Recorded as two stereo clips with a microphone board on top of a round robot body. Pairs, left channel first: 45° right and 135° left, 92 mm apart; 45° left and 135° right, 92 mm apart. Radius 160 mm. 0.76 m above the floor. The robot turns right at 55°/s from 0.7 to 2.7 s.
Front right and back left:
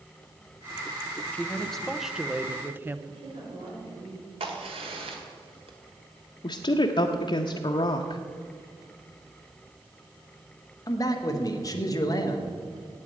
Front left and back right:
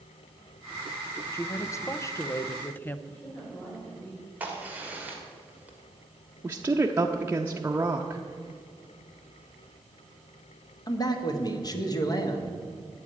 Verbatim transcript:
He had expostulated with him. We stood it up against a rock. Come back with me, choose your land.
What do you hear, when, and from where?
1.3 s a woman speaking: 15° left, 0.9 m; by 3.0 s 90° left, 0.9 m
3.1 s a woman speaking: 115° left, 5 m
4.4 s a crack: 150° left, 1.8 m
6.4 s a woman speaking: 70° right, 0.8 m
10.9 s a man speaking: straight ahead, 1.3 m